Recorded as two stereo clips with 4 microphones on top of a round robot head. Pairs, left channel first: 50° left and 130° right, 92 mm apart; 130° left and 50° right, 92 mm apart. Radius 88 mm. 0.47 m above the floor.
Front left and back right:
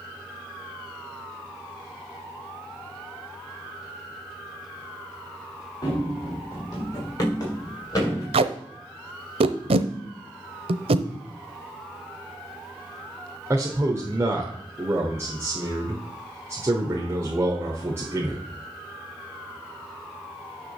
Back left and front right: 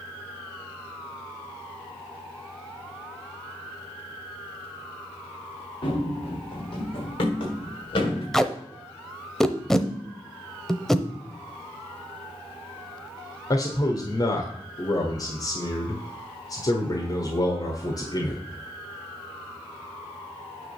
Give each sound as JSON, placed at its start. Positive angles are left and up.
{"t": 5.8, "sound": "running footsteps", "azimuth_deg": 100, "distance_m": 3.0}
{"t": 8.3, "sound": "tape being pulled", "azimuth_deg": -145, "distance_m": 0.7}
{"t": 13.5, "sound": "a man speaking", "azimuth_deg": 170, "distance_m": 1.5}